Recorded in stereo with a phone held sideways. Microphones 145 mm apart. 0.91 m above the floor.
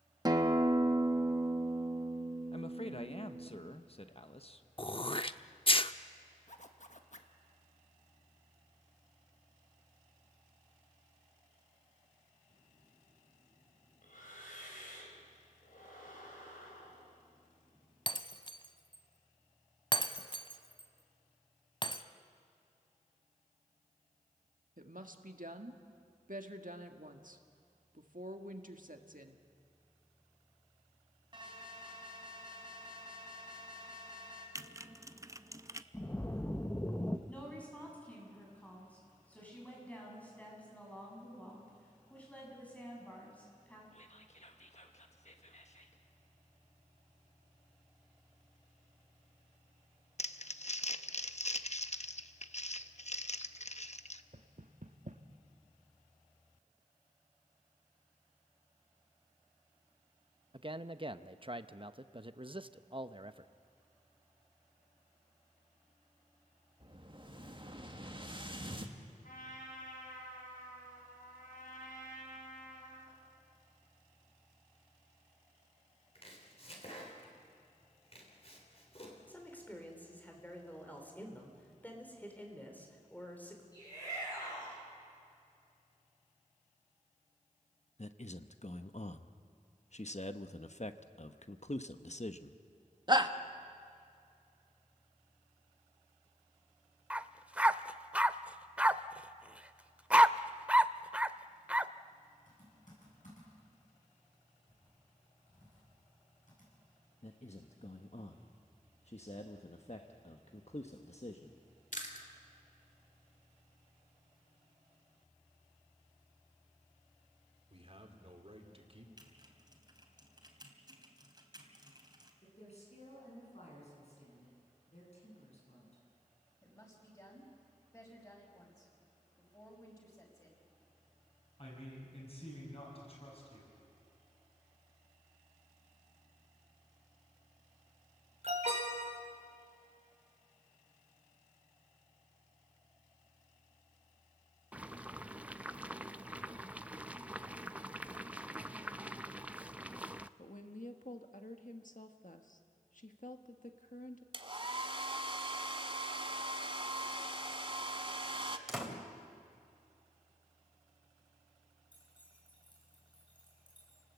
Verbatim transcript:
I'm afraid I am, sir, said Alice. It must be done, better done at once, before winter sets in. No response came to her calls, so she went down the steps and along the walk, which led to the sandbars. Again and again they tried to melt it, but it resisted all their effort. Some experiences have very little else in them than this hit and miss, or su- That isn't going on, she said with an effect of conclusive decision. Ah! That isn't going on, she said with an effect of conclusive decision. We have no right to keep them. If their skill and the fires will stand, their timbers won't. It must be done, better done at once, before winter sets in. I mean, in seeming not to trust you. Leopold uttered himself thus. She felt that the current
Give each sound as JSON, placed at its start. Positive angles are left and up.
{"t": 0.2, "sound": "a guitar", "side_deg": -30, "distance_m": 1.1}
{"t": 2.5, "sound": "a man speaking", "side_deg": 45, "distance_m": 1.1}
{"t": 4.8, "sound": "throat clearing", "side_deg": 40, "distance_m": 0.6}
{"t": 6.5, "sound": "a zipper", "side_deg": 60, "distance_m": 1.2}
{"t": 12.5, "sound": "breathing", "side_deg": 75, "distance_m": 4.5}
{"t": 18.1, "sound": "breaking glass", "side_deg": 35, "distance_m": 0.9}
{"t": 24.8, "sound": "a woman speaking", "side_deg": -70, "distance_m": 1.6}
{"t": 31.3, "sound": "an alarm", "side_deg": -30, "distance_m": 6.0}
{"t": 34.5, "sound": "typing on a keyboard", "side_deg": -20, "distance_m": 0.6}
{"t": 35.9, "sound": "a splash", "side_deg": 20, "distance_m": 1.0}
{"t": 37.3, "sound": "a woman speaking", "side_deg": 10, "distance_m": 7.0}
{"t": 43.9, "sound": "whispering", "side_deg": 55, "distance_m": 1.3}
{"t": 50.2, "sound": "crumpling", "side_deg": 50, "distance_m": 0.7}
{"t": 54.3, "sound": "knocking", "side_deg": -65, "distance_m": 1.0}
{"t": 60.5, "sound": "a man speaking", "side_deg": -40, "distance_m": 0.8}
{"t": 66.8, "sound": "an explosion", "side_deg": -35, "distance_m": 1.7}
{"t": 69.2, "sound": "a trumpet", "side_deg": 80, "distance_m": 6.5}
{"t": 76.2, "sound": "chopping", "side_deg": 45, "distance_m": 4.0}
{"t": 79.3, "sound": "a man speaking", "side_deg": 10, "distance_m": 3.5}
{"t": 83.7, "sound": "a shout", "side_deg": 25, "distance_m": 8.5}
{"t": 88.0, "sound": "a man speaking", "side_deg": 55, "distance_m": 0.9}
{"t": 93.1, "sound": "a shout", "side_deg": -30, "distance_m": 1.2}
{"t": 97.1, "sound": "a dog barking", "side_deg": -10, "distance_m": 0.6}
{"t": 102.5, "sound": "typing on a keyboard", "side_deg": 65, "distance_m": 9.0}
{"t": 107.2, "sound": "a man speaking", "side_deg": 50, "distance_m": 1.1}
{"t": 111.9, "sound": "chewing", "side_deg": 60, "distance_m": 2.5}
{"t": 117.7, "sound": "a man speaking", "side_deg": -45, "distance_m": 2.5}
{"t": 119.2, "sound": "typing on a keyboard", "side_deg": -30, "distance_m": 2.5}
{"t": 122.4, "sound": "a woman speaking", "side_deg": 50, "distance_m": 8.0}
{"t": 126.6, "sound": "a woman speaking", "side_deg": 25, "distance_m": 5.5}
{"t": 131.6, "sound": "a man speaking", "side_deg": 45, "distance_m": 7.0}
{"t": 138.4, "sound": "an alarm", "side_deg": -50, "distance_m": 4.5}
{"t": 144.7, "sound": "boiling", "side_deg": -10, "distance_m": 0.5}
{"t": 150.4, "sound": "a woman speaking", "side_deg": 65, "distance_m": 1.5}
{"t": 154.3, "sound": "a hair dryer", "side_deg": -40, "distance_m": 1.1}
{"t": 158.7, "sound": "a door slam", "side_deg": 0, "distance_m": 3.0}
{"t": 161.9, "sound": "keys jangling", "side_deg": 35, "distance_m": 7.0}